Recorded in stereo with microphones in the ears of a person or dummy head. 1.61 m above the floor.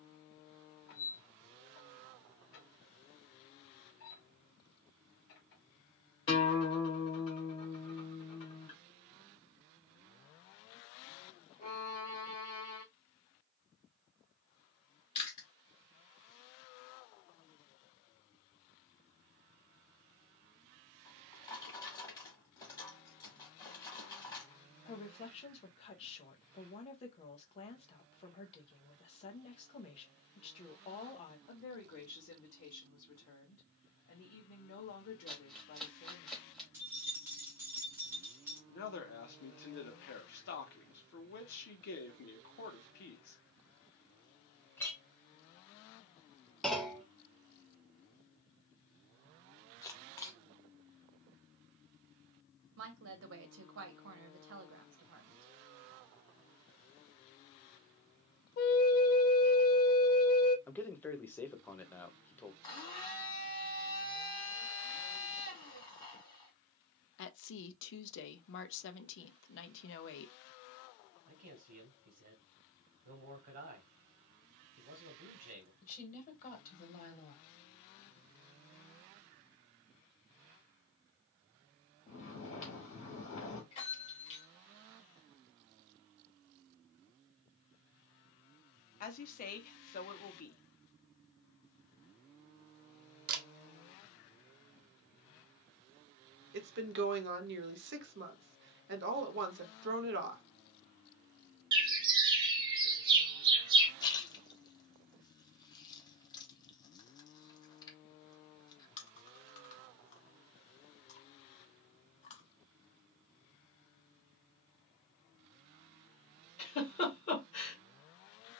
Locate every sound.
0.9 s a squeak: 55° left (ahead or behind), 1.1 m
6.3 s a guitar: 30° left (ahead or behind), 1.6 m
11.6 s a violin: 45° left (ahead or behind), 1.3 m
15.2 s chewing: 30° left (ahead or behind), 1.4 m
21.1 s a drawer: 20° left (ahead or behind), 1.5 m
24.9 s a woman speaking: 35° left (ahead or behind), 0.7 m
31.5 s a woman speaking: 50° left (ahead or behind), 0.8 m
35.3 s crumpling: centre (ahead or behind), 1.3 m
36.7 s keys jangling: 10° right (ahead or behind), 0.7 m
38.7 s a man speaking: 50° left (ahead or behind), 0.9 m
44.8 s a clink: 15° left (ahead or behind), 0.7 m
46.6 s a clunk: centre (ahead or behind), 0.6 m
49.8 s a camera shutter: 15° left (ahead or behind), 0.6 m
52.8 s a woman speaking: 70° right (ahead or behind), 0.9 m
58.6 s a flute: 50° left (ahead or behind), 0.5 m
60.7 s a man speaking: 10° left (ahead or behind), 0.6 m
62.6 s a blender: 20° left (ahead or behind), 1.7 m
67.2 s a woman speaking: 70° left (ahead or behind), 0.5 m
71.3 s a man speaking: 45° right (ahead or behind), 1.1 m
75.8 s a woman speaking: 40° left (ahead or behind), 1.4 m
82.1 s snoring: 40° left (ahead or behind), 1.5 m
83.7 s a bell: 35° left (ahead or behind), 1.0 m
89.0 s a woman speaking: 45° left (ahead or behind), 0.9 m
93.3 s a camera shutter: 50° right (ahead or behind), 0.7 m
96.5 s a woman speaking: 60° right (ahead or behind), 0.8 m
101.7 s a bird: 25° right (ahead or behind), 0.9 m
104.0 s a splash: 20° left (ahead or behind), 0.8 m
109.0 s chewing: 40° left (ahead or behind), 1.0 m
116.6 s a giggle: 35° left (ahead or behind), 1.0 m